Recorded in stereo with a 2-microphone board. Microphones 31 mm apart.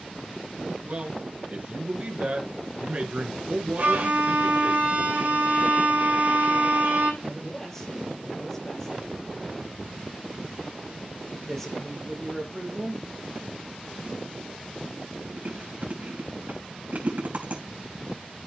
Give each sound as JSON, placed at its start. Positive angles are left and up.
{"t": 0.8, "sound": "a man speaking", "side_deg": -50, "distance_m": 2.0}
{"t": 3.8, "sound": "a violin", "side_deg": -75, "distance_m": 4.5}
{"t": 7.2, "sound": "a man speaking", "side_deg": 15, "distance_m": 3.5}
{"t": 11.5, "sound": "a man speaking", "side_deg": 10, "distance_m": 3.0}
{"t": 15.4, "sound": "chewing", "side_deg": -60, "distance_m": 4.0}